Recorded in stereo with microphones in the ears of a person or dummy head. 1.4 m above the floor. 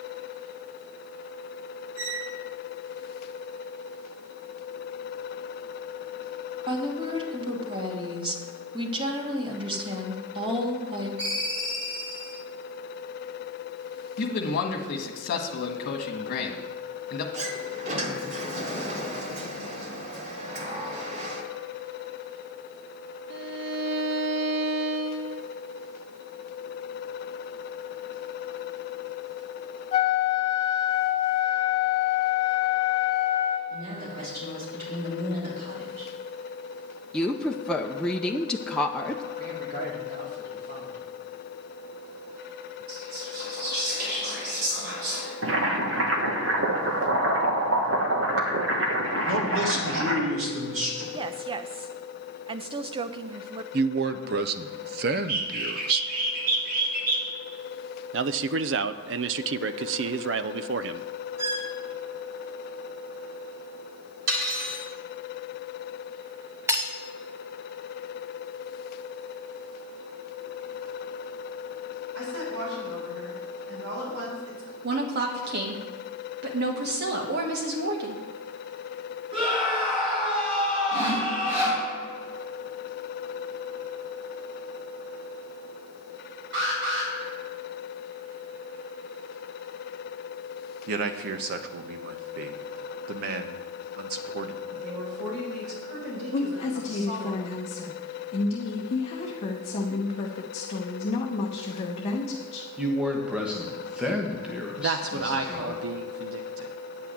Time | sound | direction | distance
2.0 | a squeak | 70° right (ahead or behind) | 2.5 m
6.7 | a woman speaking | 30° right (ahead or behind) | 2.5 m
11.2 | a ringtone | 60° right (ahead or behind) | 4 m
14.2 | a man speaking | 60° left (ahead or behind) | 1.5 m
17.3 | a sliding door | 45° right (ahead or behind) | 2.5 m
23.3 | a violin | 70° right (ahead or behind) | 1.1 m
29.9 | a flute | 40° left (ahead or behind) | 2.5 m
33.7 | a woman speaking | 45° right (ahead or behind) | 5.5 m
37.1 | a woman speaking | 5° left (ahead or behind) | 0.6 m
39.4 | a man speaking | 45° right (ahead or behind) | 3.5 m
42.9 | whispering | 85° right | 4 m
45.4 | boiling | 80° right | 1.8 m
49.2 | a man speaking | 85° right | 3.5 m
51.1 | a woman speaking | 30° right (ahead or behind) | 0.6 m
53.7 | a man speaking | 60° right (ahead or behind) | 0.6 m
55.1 | a bird | 55° right (ahead or behind) | 1.4 m
58.1 | a man speaking | 70° right (ahead or behind) | 0.5 m
61.4 | a squeak | 20° right (ahead or behind) | 2 m
64.3 | cutlery clinking | 75° right (ahead or behind) | 3.5 m
66.7 | breaking glass | 15° right (ahead or behind) | 1.1 m
72.2 | a woman speaking | 85° right | 4.5 m
74.8 | a woman speaking | 60° right (ahead or behind) | 1.7 m
79.3 | a scream | 35° right (ahead or behind) | 2.5 m
80.9 | sawing | 15° right (ahead or behind) | 4 m
86.5 | an alarm | 75° right (ahead or behind) | 6.5 m
90.9 | a man speaking | 60° right (ahead or behind) | 0.9 m
94.7 | a woman speaking | 75° right (ahead or behind) | 4.5 m
96.3 | a woman speaking | 40° left (ahead or behind) | 0.9 m
102.8 | a man speaking | 5° right (ahead or behind) | 1.3 m
104.8 | a man speaking | 85° right | 0.8 m